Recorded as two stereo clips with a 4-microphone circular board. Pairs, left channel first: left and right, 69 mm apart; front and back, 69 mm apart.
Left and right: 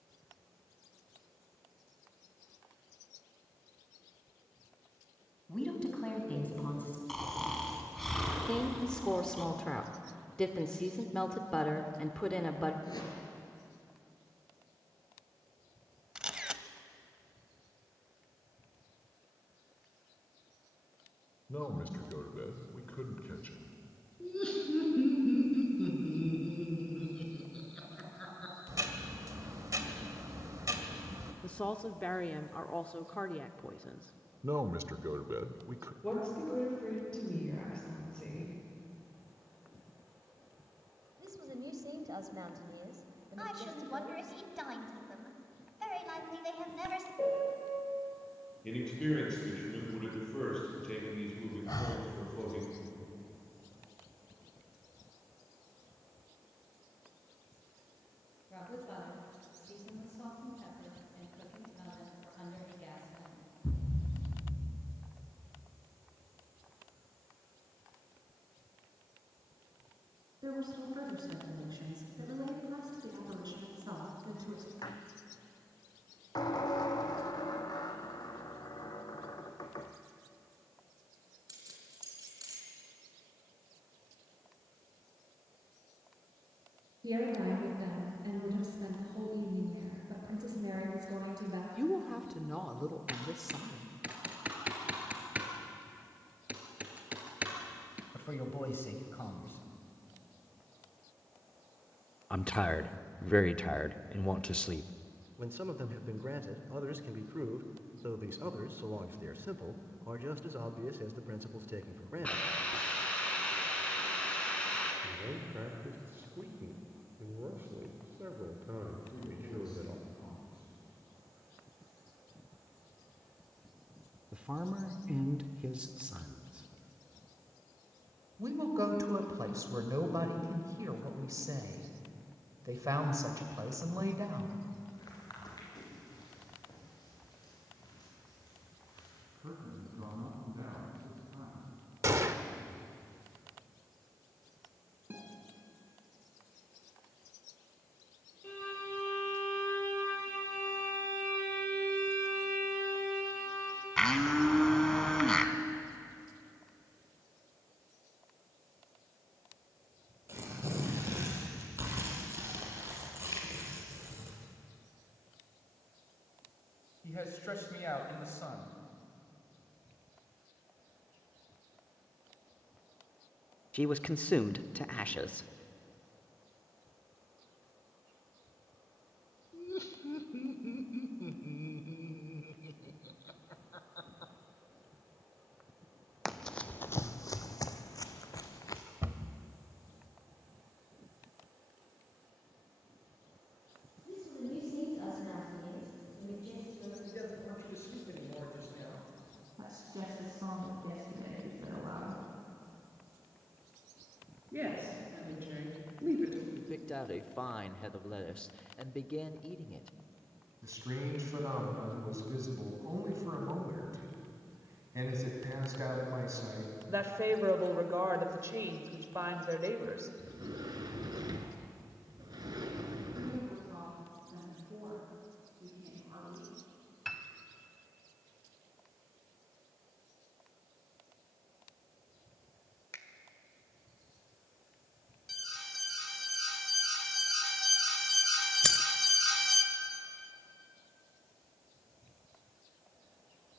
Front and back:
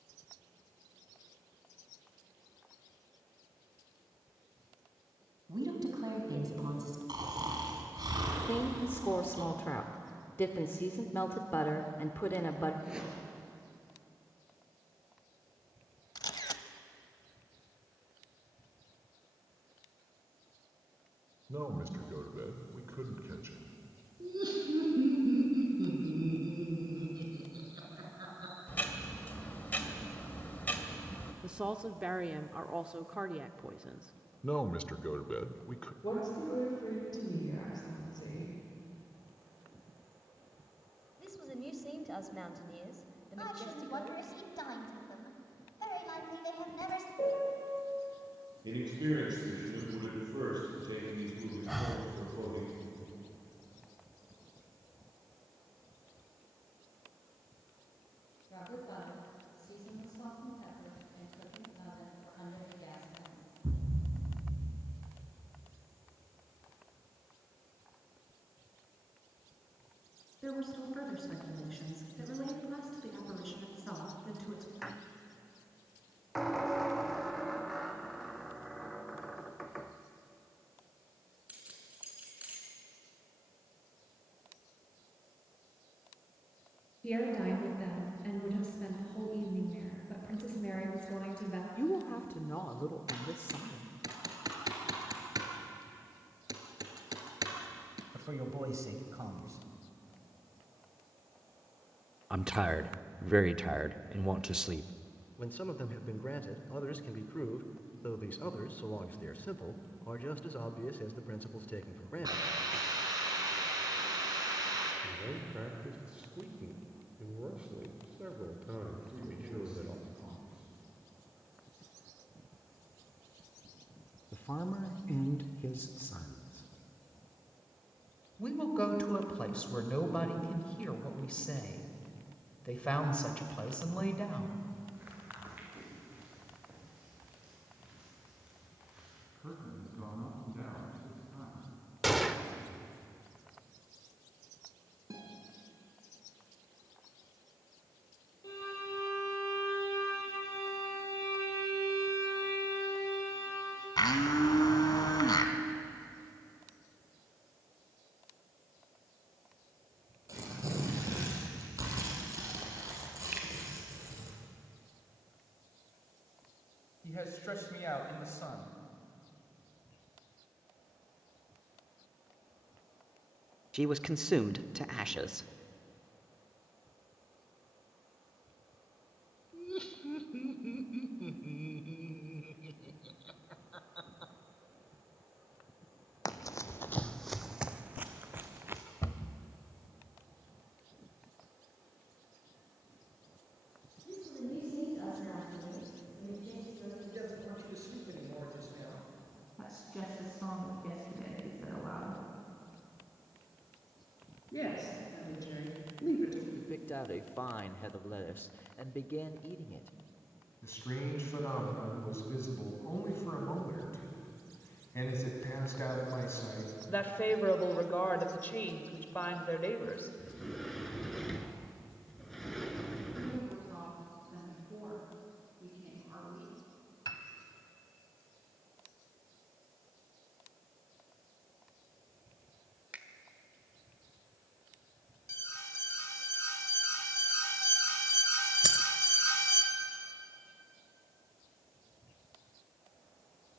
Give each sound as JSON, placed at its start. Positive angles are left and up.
{"t": 5.5, "sound": "a woman speaking", "azimuth_deg": 170, "distance_m": 4.0}
{"t": 7.1, "sound": "snoring", "azimuth_deg": 180, "distance_m": 3.5}
{"t": 8.4, "sound": "a woman speaking", "azimuth_deg": 20, "distance_m": 1.3}
{"t": 12.8, "sound": "a whoosh", "azimuth_deg": 100, "distance_m": 4.5}
{"t": 16.1, "sound": "a camera shutter", "azimuth_deg": -10, "distance_m": 1.0}
{"t": 21.5, "sound": "a man speaking", "azimuth_deg": 145, "distance_m": 1.9}
{"t": 24.2, "sound": "laughter", "azimuth_deg": 170, "distance_m": 6.0}
{"t": 28.7, "sound": "ticking", "azimuth_deg": -60, "distance_m": 2.0}
{"t": 31.4, "sound": "a woman speaking", "azimuth_deg": 130, "distance_m": 0.7}
{"t": 34.4, "sound": "a man speaking", "azimuth_deg": -70, "distance_m": 1.1}
{"t": 36.0, "sound": "a woman speaking", "azimuth_deg": 15, "distance_m": 9.0}
{"t": 41.2, "sound": "a woman speaking", "azimuth_deg": -90, "distance_m": 2.0}
{"t": 43.4, "sound": "a woman speaking", "azimuth_deg": -5, "distance_m": 3.0}
{"t": 47.2, "sound": "a piano", "azimuth_deg": 30, "distance_m": 7.5}
{"t": 48.6, "sound": "a man speaking", "azimuth_deg": 170, "distance_m": 9.0}
{"t": 51.7, "sound": "breathing", "azimuth_deg": 90, "distance_m": 1.3}
{"t": 58.5, "sound": "a woman speaking", "azimuth_deg": 30, "distance_m": 7.5}
{"t": 63.6, "sound": "a thud", "azimuth_deg": 140, "distance_m": 1.7}
{"t": 70.4, "sound": "a woman speaking", "azimuth_deg": -90, "distance_m": 6.5}
{"t": 74.8, "sound": "a squeak", "azimuth_deg": 90, "distance_m": 1.7}
{"t": 81.5, "sound": "keys jangling", "azimuth_deg": -115, "distance_m": 4.0}
{"t": 87.0, "sound": "a woman speaking", "azimuth_deg": -75, "distance_m": 7.0}
{"t": 91.7, "sound": "a woman speaking", "azimuth_deg": -5, "distance_m": 1.0}
{"t": 93.1, "sound": "typing on a keyboard", "azimuth_deg": -155, "distance_m": 2.5}
{"t": 98.1, "sound": "a man speaking", "azimuth_deg": 145, "distance_m": 2.5}
{"t": 102.3, "sound": "a man speaking", "azimuth_deg": 125, "distance_m": 0.7}
{"t": 105.4, "sound": "a man speaking", "azimuth_deg": -55, "distance_m": 1.6}
{"t": 112.2, "sound": "a hiss", "azimuth_deg": 165, "distance_m": 4.0}
{"t": 115.0, "sound": "a man speaking", "azimuth_deg": -115, "distance_m": 1.8}
{"t": 119.0, "sound": "a man speaking", "azimuth_deg": 100, "distance_m": 6.5}
{"t": 124.3, "sound": "a woman speaking", "azimuth_deg": -30, "distance_m": 1.0}
{"t": 128.4, "sound": "a woman speaking", "azimuth_deg": -70, "distance_m": 2.5}
{"t": 134.9, "sound": "footsteps", "azimuth_deg": 115, "distance_m": 7.0}
{"t": 139.3, "sound": "a man speaking", "azimuth_deg": -105, "distance_m": 4.5}
{"t": 142.0, "sound": "a gunshot", "azimuth_deg": -95, "distance_m": 1.1}
{"t": 145.1, "sound": "a guitar", "azimuth_deg": -150, "distance_m": 4.0}
{"t": 148.4, "sound": "a violin", "azimuth_deg": 30, "distance_m": 5.5}
{"t": 154.0, "sound": "a blender", "azimuth_deg": 10, "distance_m": 1.6}
{"t": 160.3, "sound": "tearing paper", "azimuth_deg": -140, "distance_m": 4.0}
{"t": 163.3, "sound": "a finger snap", "azimuth_deg": 110, "distance_m": 3.0}
{"t": 167.0, "sound": "a man speaking", "azimuth_deg": 45, "distance_m": 3.0}
{"t": 173.7, "sound": "a man speaking", "azimuth_deg": 115, "distance_m": 0.7}
{"t": 179.5, "sound": "laughter", "azimuth_deg": 70, "distance_m": 1.3}
{"t": 186.2, "sound": "running footsteps", "azimuth_deg": 5, "distance_m": 0.9}
{"t": 189.0, "sound": "a cupboard door", "azimuth_deg": -45, "distance_m": 1.0}
{"t": 194.1, "sound": "a woman speaking", "azimuth_deg": 65, "distance_m": 7.5}
{"t": 197.1, "sound": "a man speaking", "azimuth_deg": 140, "distance_m": 6.5}
{"t": 199.6, "sound": "a woman speaking", "azimuth_deg": -90, "distance_m": 4.0}
{"t": 204.5, "sound": "a woman speaking", "azimuth_deg": -30, "distance_m": 6.5}
{"t": 206.6, "sound": "a man speaking", "azimuth_deg": 30, "distance_m": 1.0}
{"t": 210.6, "sound": "a man speaking", "azimuth_deg": -50, "distance_m": 4.5}
{"t": 216.9, "sound": "a woman speaking", "azimuth_deg": -55, "distance_m": 2.0}
{"t": 220.2, "sound": "a sliding door", "azimuth_deg": -85, "distance_m": 1.7}
{"t": 223.2, "sound": "a woman speaking", "azimuth_deg": -120, "distance_m": 5.5}
{"t": 227.1, "sound": "a piano", "azimuth_deg": 5, "distance_m": 1.7}
{"t": 232.9, "sound": "a finger snap", "azimuth_deg": 120, "distance_m": 1.5}
{"t": 235.3, "sound": "an alarm", "azimuth_deg": 0, "distance_m": 2.0}
{"t": 238.6, "sound": "a dropped coin", "azimuth_deg": 170, "distance_m": 0.8}